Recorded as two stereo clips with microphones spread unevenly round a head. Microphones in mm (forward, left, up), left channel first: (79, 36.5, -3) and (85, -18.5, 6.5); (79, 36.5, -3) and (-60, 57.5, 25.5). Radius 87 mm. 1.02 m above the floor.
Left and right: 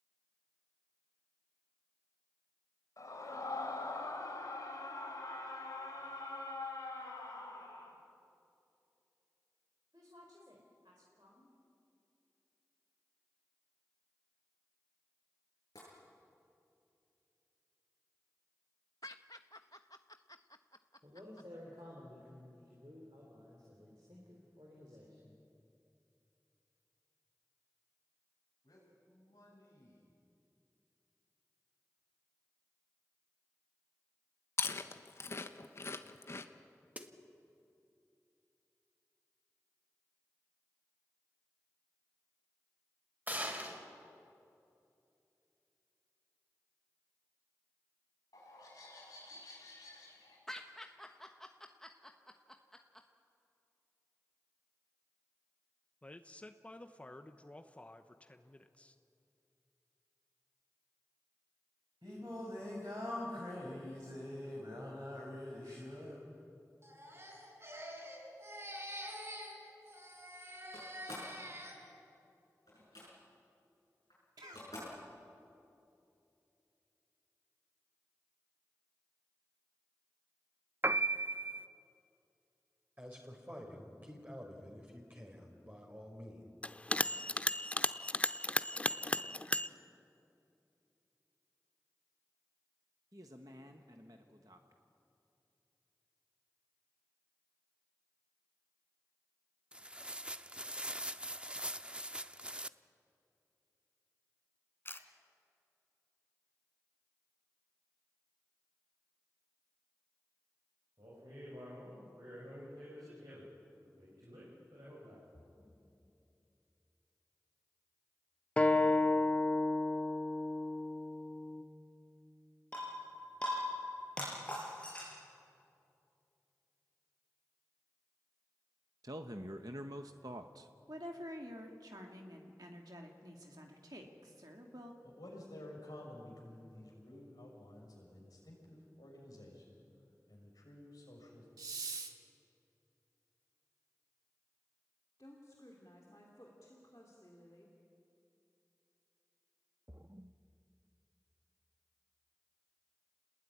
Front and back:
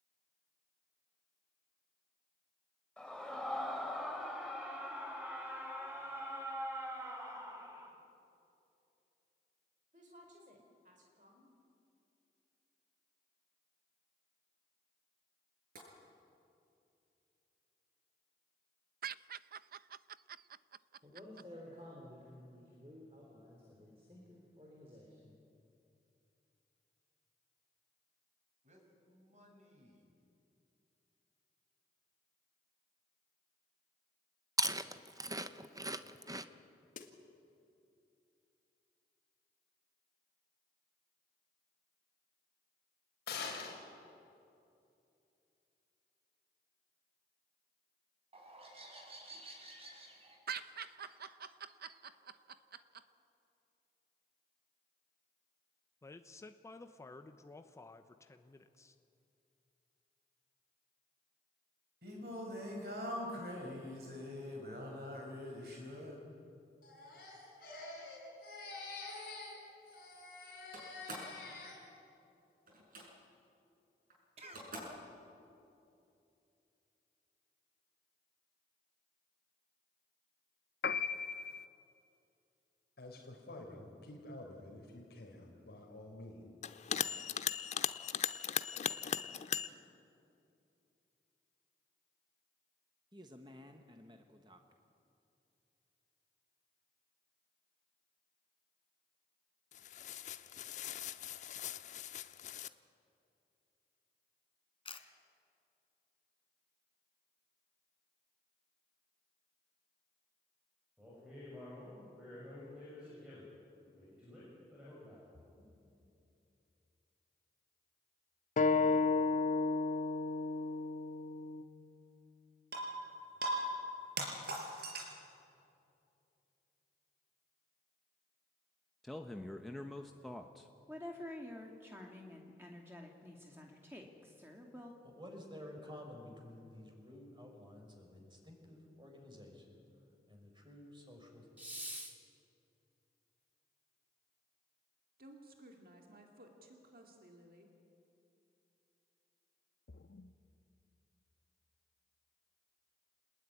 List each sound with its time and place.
3.0 s a scream: 75° left, 6 m; by 7.9 s 105° left, 7.5 m
9.9 s a woman speaking: 135° right, 4.5 m
15.8 s tapping: 155° left, 8 m
19.0 s laughter: 150° left, 0.6 m
21.0 s a man speaking: 125° right, 3.5 m
28.6 s a man speaking: 135° left, 7 m
34.6 s chewing: 100° left, 1.1 m
37.0 s a snare drum: 20° right, 2 m
43.3 s a gunshot: 30° right, 5 m
48.3 s a bird: 125° left, 6.5 m
50.5 s laughter: 175° left, 1.2 m
56.0 s a man speaking: 45° left, 1.0 m
62.0 s singing: 150° right, 4.5 m
66.8 s a baby crying: 50° right, 9 m
70.7 s a door slam: 155° left, 7.5 m
74.4 s a cough: 130° right, 2 m
80.8 s a piano: 40° right, 0.6 m
83.0 s a man speaking: 30° right, 3.5 m
86.6 s a bell: 25° left, 0.8 m
93.1 s a man speaking: 120° right, 1.3 m
99.7 s tearing paper: 40° right, 0.6 m
104.8 s a camera shutter: 45° left, 2 m
111.0 s a man speaking: 105° right, 6 m
115.3 s a splash: 115° left, 4 m
118.6 s a guitar: 25° left, 1.4 m
122.7 s breaking glass: straight behind, 4.5 m
129.0 s a man speaking: 95° right, 0.9 m
130.9 s a woman speaking: 110° right, 2.5 m
135.0 s a man speaking: 115° left, 6 m
141.6 s a hiss: 110° right, 1.2 m
145.2 s a woman speaking: 155° left, 2.5 m
149.9 s a splash: 40° right, 0.9 m